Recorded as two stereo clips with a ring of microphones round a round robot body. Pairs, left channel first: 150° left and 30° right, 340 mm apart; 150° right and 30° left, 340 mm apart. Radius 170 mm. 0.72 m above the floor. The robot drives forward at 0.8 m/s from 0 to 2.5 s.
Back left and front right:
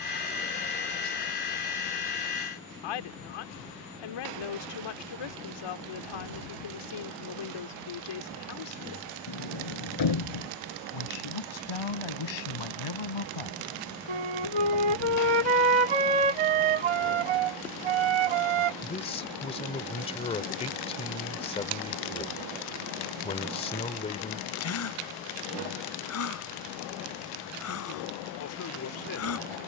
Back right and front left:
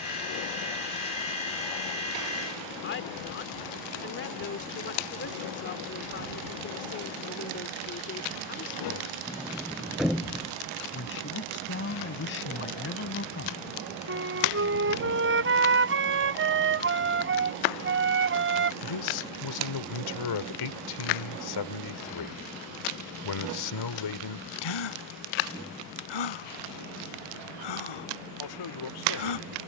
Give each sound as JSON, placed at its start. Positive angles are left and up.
{"t": 2.8, "sound": "a woman speaking", "azimuth_deg": 150}
{"t": 9.3, "sound": "a sliding door", "azimuth_deg": 120}
{"t": 10.9, "sound": "a man speaking", "azimuth_deg": 150}
{"t": 14.1, "sound": "a flute", "azimuth_deg": -30}
{"t": 18.8, "sound": "a man speaking", "azimuth_deg": -135}
{"t": 24.6, "sound": "a gasp", "azimuth_deg": -160}
{"t": 28.4, "sound": "a man speaking", "azimuth_deg": -165}